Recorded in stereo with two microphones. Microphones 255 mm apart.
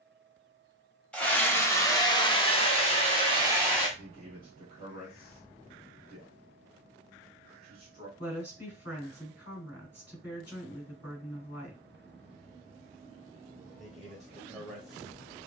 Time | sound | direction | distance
1.1 | a scream | 5° left (ahead or behind) | 1.4 m
4.0 | a man speaking | 35° left (ahead or behind) | 1.7 m
8.2 | a woman speaking | 45° left (ahead or behind) | 2.5 m
13.8 | a man speaking | centre (ahead or behind) | 1.0 m